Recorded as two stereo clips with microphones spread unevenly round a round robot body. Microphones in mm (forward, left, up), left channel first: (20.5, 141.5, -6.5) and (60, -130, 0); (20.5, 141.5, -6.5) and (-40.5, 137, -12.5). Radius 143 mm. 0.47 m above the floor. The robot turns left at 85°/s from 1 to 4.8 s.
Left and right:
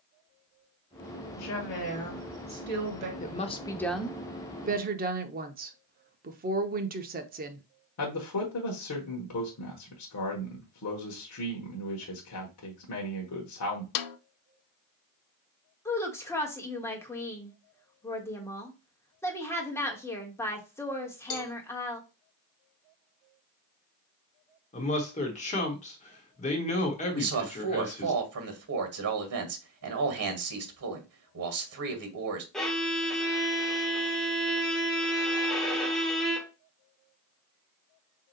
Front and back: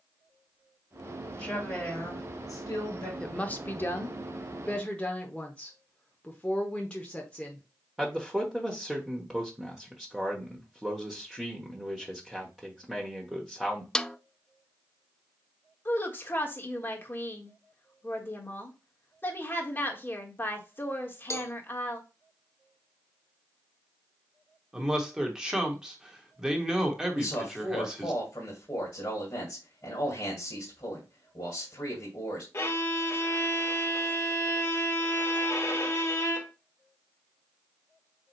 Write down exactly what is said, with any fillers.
Jamais. Still better. It must be done. Better done at once, before winter sets in. At the foot of a certain postmaster's garden flows a stream in which his cat takes many a good sound. Who looks cross at you, my queen? Roared the Amal. Let me have him out here, and by Thor's hammer I'll... Unless they're chumps, they know every pitcher has his... fall from the thwarts at all events, and all hands ceased pulling, whilst three of the oars...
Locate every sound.
1.4 s a woman speaking: 80° left, 3 m; by 3.1 s 65° right, 3 m
3.2 s a woman speaking: 75° left, 0.8 m; by 7.7 s 60° right, 0.8 m
8.0 s a man speaking: 105° left, 1.2 m
13.9 s a snare drum: 85° left, 0.5 m
15.8 s a woman speaking: 30° left, 1.3 m
21.3 s a cowbell: 55° left, 1.3 m
24.7 s a man speaking: 125° left, 1.3 m
27.1 s a man speaking: 50° right, 2 m
32.5 s a violin: 10° left, 1.1 m